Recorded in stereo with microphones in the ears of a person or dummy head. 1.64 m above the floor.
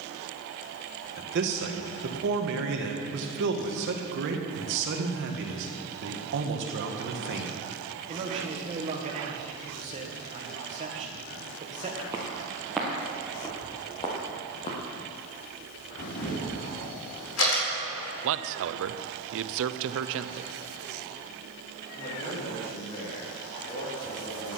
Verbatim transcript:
At this sight, the poor marionette was filled with such great and sudden happiness that he almost dropped in a faint. Emotion is no longer anything to serve the kind of perception, but separate. Once, however, he observed to her gently.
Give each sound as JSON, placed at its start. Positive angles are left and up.
{"t": 1.2, "sound": "a man speaking", "side_deg": -55, "distance_m": 1.6}
{"t": 8.1, "sound": "a man speaking", "side_deg": -30, "distance_m": 1.8}
{"t": 12.1, "sound": "footsteps", "side_deg": -15, "distance_m": 2.0}
{"t": 16.0, "sound": "a camera shutter", "side_deg": 75, "distance_m": 4.0}
{"t": 18.2, "sound": "a man speaking", "side_deg": -70, "distance_m": 0.7}
{"t": 21.9, "sound": "a man speaking", "side_deg": 25, "distance_m": 3.5}